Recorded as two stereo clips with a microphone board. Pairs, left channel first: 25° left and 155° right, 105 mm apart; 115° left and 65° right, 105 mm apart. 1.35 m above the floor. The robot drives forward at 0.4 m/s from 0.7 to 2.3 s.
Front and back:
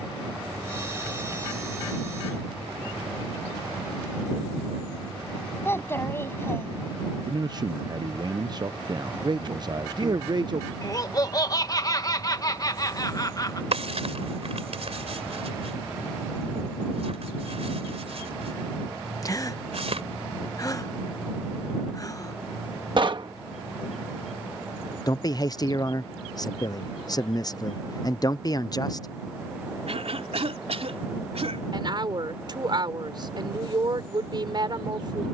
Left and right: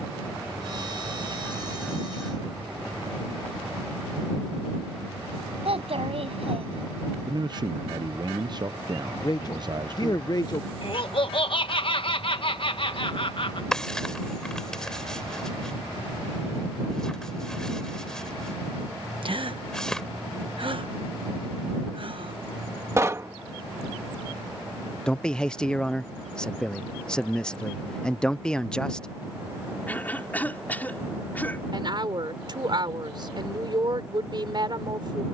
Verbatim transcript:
No sooner had he laid himself down, Rachel's eyes. Dear Rachel. Don't be hasty, Your Honor, said Billy, submissively, and don't be unjust. An hour, two hours, and New York would be metamorphosed.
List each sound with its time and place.
5.7 s a child speaking: 45° right
7.3 s a man speaking: 110° right
9.2 s a man speaking: 160° left
10.8 s laughter: 75° left
13.7 s a drawer: 165° right
19.2 s a gasp: 35° right
23.0 s knocking: 125° right
25.1 s a man speaking: 35° left
29.9 s a cough: 175° right
31.7 s a woman speaking: 110° right